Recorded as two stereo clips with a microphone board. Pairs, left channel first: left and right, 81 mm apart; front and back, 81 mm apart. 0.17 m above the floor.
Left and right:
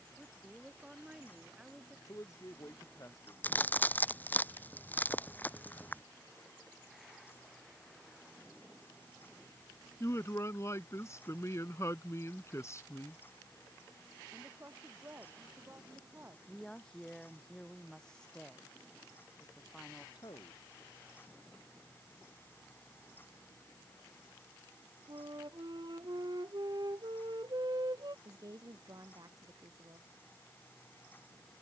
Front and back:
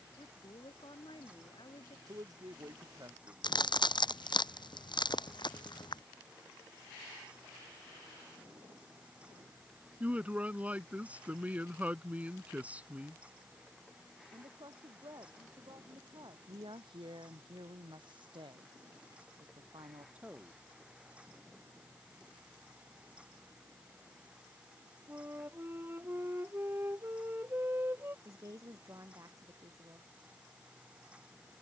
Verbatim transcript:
towards the awakened transformation. You would run like this to me and hug me and kiss me. And the crust of bread you forgot in the car. We are here, and here we must stay. It's the final code. His gaze was drawn back to the crucible.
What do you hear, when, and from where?
0.2 s a woman speaking: 5° right; by 2.0 s 10° right
2.1 s a man speaking: 140° left
3.4 s a crack: 20° left
10.0 s a man speaking: 115° left
14.3 s a woman speaking: 155° right
16.5 s a woman speaking: 170° left
20.1 s a man speaking: 110° left
25.1 s a flute: 120° right
28.2 s a woman speaking: 130° right